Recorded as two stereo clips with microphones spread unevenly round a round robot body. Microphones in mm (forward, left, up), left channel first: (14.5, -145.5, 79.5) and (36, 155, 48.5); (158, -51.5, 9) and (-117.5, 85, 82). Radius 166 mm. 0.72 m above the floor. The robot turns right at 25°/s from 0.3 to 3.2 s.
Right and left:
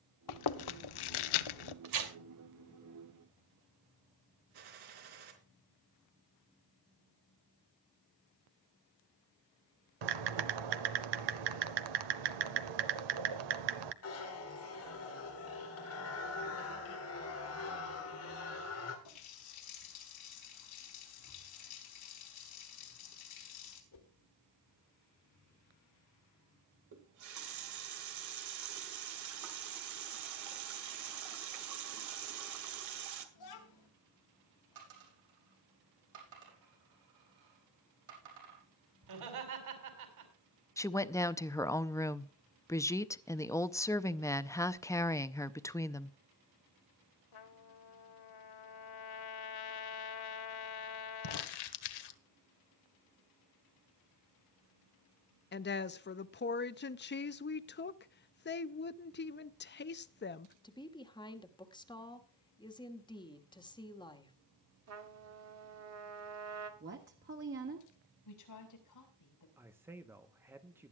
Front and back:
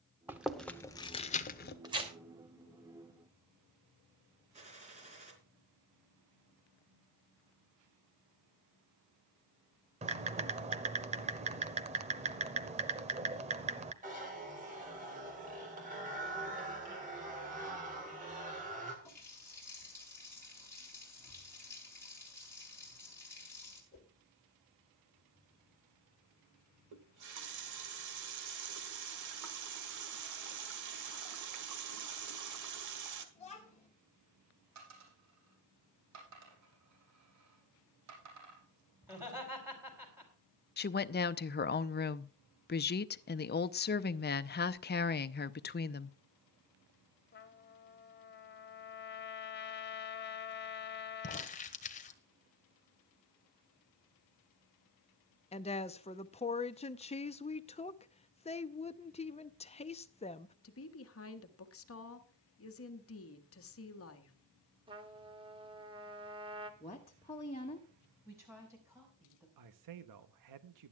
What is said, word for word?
She went down to her own room, Brigitte and the old serving man half carrying her between them. And as for the porridge and cheese we took, they wouldn't even taste them. To be behind a bookstall is indeed to see life. What, Pollyanna? We tried to copy the... I say, though, hadn't you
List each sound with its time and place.
0.3 s chewing: 125° right, 0.7 m; by 1.7 s 90° right, 0.7 m
1.8 s tearing paper: 75° left, 3 m; by 2.1 s 80° left, 3 m
4.5 s a gunshot: 85° left, 4 m
10.0 s typing on a keyboard: 90° left, 0.8 m
14.0 s a zipper: 140° right, 4 m
19.1 s a running tap: 110° right, 4 m
23.9 s a whoosh: 85° right, 2.5 m
26.9 s a running tap: 120° left, 2 m
33.4 s a child speaking: 95° right, 4 m
34.8 s a dropped coin: 120° left, 5.5 m
39.0 s laughter: 70° left, 5.5 m
40.8 s a woman speaking: 10° right, 0.7 m
47.3 s a trumpet: 90° right, 1.0 m
51.2 s crumpling: 95° right, 1.3 m
55.5 s a woman speaking: 55° right, 0.7 m
60.6 s a woman speaking: 15° right, 1.4 m
64.9 s a trumpet: 75° left, 1.9 m
66.8 s a woman speaking: 35° left, 1.6 m
68.2 s a woman speaking: 125° right, 6 m
69.6 s a man speaking: 160° left, 0.9 m